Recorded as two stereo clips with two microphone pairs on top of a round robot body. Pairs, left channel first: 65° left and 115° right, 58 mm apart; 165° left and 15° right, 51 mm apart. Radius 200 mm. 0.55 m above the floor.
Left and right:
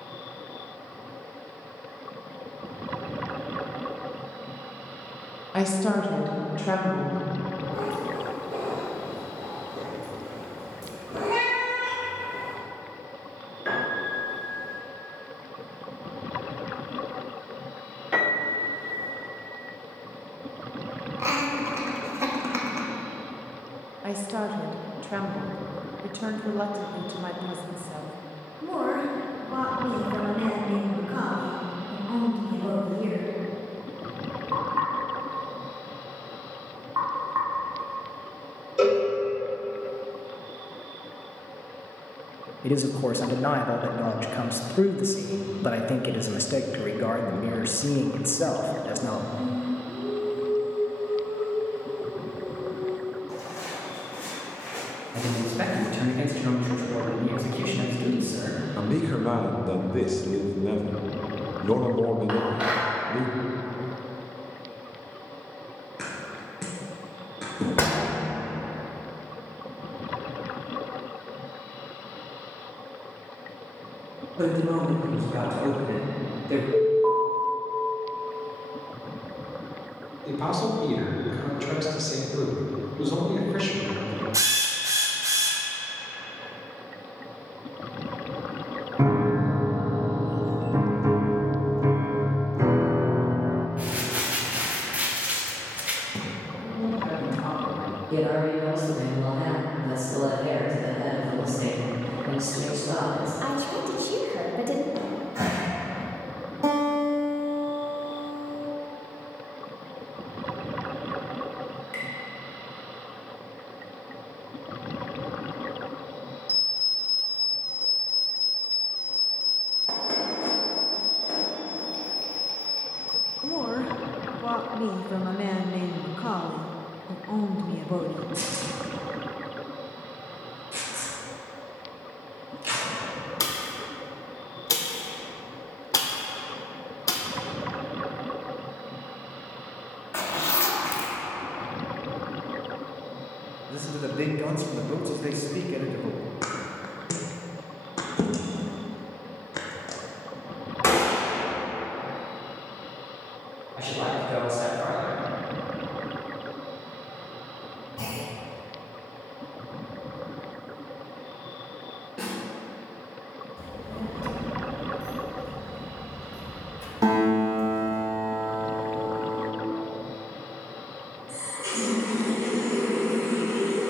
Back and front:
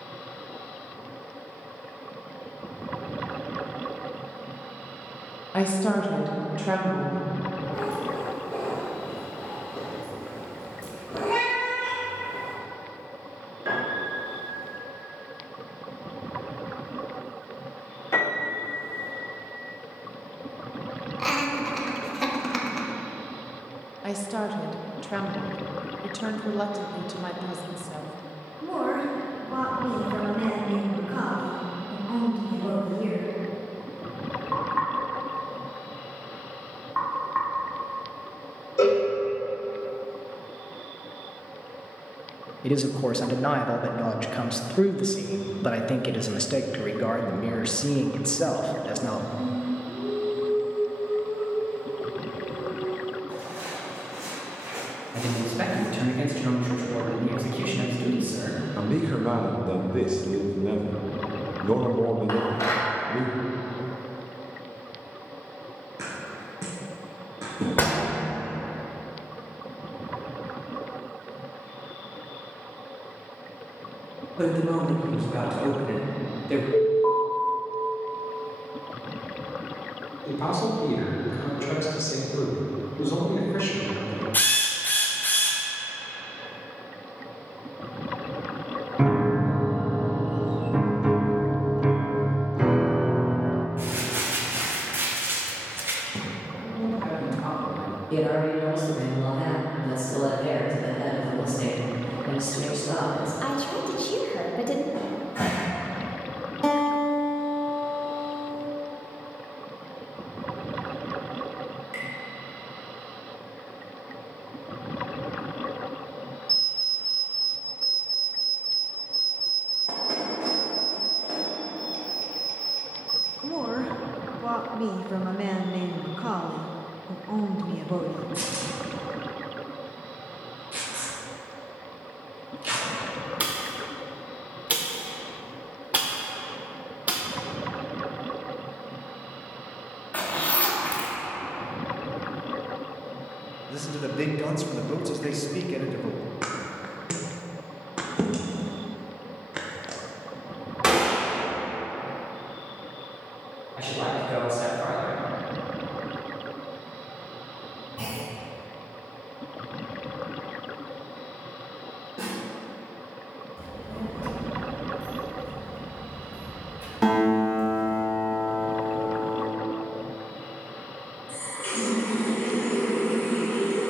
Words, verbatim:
I started trembling. I started trembling, returned reluctantly to my pleasant cell. Moore bought me from a man named McCoy and owned me over here. It is, of course, undeniable that knowledge comes through the seeing, but I think it is a mistake to regard the mere seeing itself as knowledge. I didn't expect you to turn against your own church order in the execution of his duty, sir. A meeker man than this lived never, nor a more than me. But the moment he was about to open it, there were... The Apostle Peter contrasts to Saint Luke, who was only a Christian. He had already noticed the man well had, and still had hair to the head of the estate, and his strange thoughts. I tried to cheer her, but didn't. Moore bought me from a man named Macaulay, who owned me a boat. Listen to the big guns from the boats as they speak at intervals. I should like to go a step farther.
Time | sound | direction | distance
5.5 | a woman speaking | 150° left | 1.3 m
7.7 | a cat meowing | 130° right | 2.5 m
13.7 | a piano | 5° right | 2.0 m
18.1 | a piano | 175° left | 2.5 m
21.2 | laughter | 105° right | 1.6 m
24.0 | a woman speaking | 100° right | 1.0 m
28.6 | a woman speaking | 60° right | 1.4 m
34.5 | knocking | 100° right | 1.3 m
38.8 | a cowbell | 165° left | 1.6 m
42.6 | a man speaking | 95° left | 0.8 m
49.3 | singing | 30° right | 1.8 m
53.3 | footsteps | 35° left | 2.5 m
55.1 | a man speaking | 60° right | 1.8 m
58.8 | a man speaking | 5° right | 1.1 m
62.3 | dishes clattering | 175° left | 1.3 m
66.0 | a thud | 20° right | 1.5 m
67.8 | a door slam | 120° left | 1.4 m
74.4 | a woman speaking | 90° right | 1.2 m
76.7 | an alarm | straight behind | 1.9 m
80.2 | a man speaking | 155° left | 2 m
84.3 | a drill | 140° right | 0.6 m
89.0 | a piano | 85° right | 0.7 m
93.8 | crumpling | 50° right | 1.3 m
96.5 | a man speaking | 55° left | 1.8 m
98.1 | a man speaking | 145° right | 2 m
103.4 | a woman speaking | 145° right | 1.1 m
104.9 | a cupboard door | 150° right | 1.9 m
106.6 | a guitar | 115° right | 1.9 m
111.9 | tapping | 15° left | 1.2 m
116.5 | an alarm clock | 15° left | 1.3 m
123.4 | a woman speaking | 35° left | 0.7 m
128.3 | tearing paper | 65° right | 2.0 m
133.4 | a pop | 45° left | 0.7 m
140.1 | a zipper | 110° left | 1.0 m
143.7 | a man speaking | 100° right | 1.2 m
146.4 | a thud | 55° left | 0.6 m
150.8 | a gunshot | 55° left | 1.6 m
153.8 | a man speaking | 60° right | 2.5 m
158.0 | a clunk | 45° left | 0.7 m
162.2 | a snare drum | 15° right | 2.5 m
163.6 | a child speaking | 25° left | 2.5 m
167.0 | a guitar | 100° right | 2.0 m
171.3 | a running tap | 145° right | 2 m